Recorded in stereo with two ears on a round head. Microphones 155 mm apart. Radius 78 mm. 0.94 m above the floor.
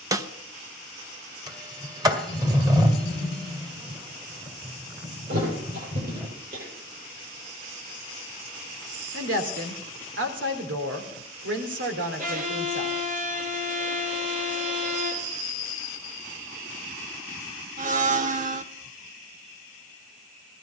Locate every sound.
0.1 s a snare drum: 20° right (ahead or behind), 0.8 m
1.5 s a sliding door: 20° right (ahead or behind), 2 m
5.3 s a thud: 55° right (ahead or behind), 9.5 m
9.1 s a woman speaking: 80° right, 2.5 m
12.2 s a violin: 45° right (ahead or behind), 3 m
17.8 s a blender: 45° right (ahead or behind), 0.8 m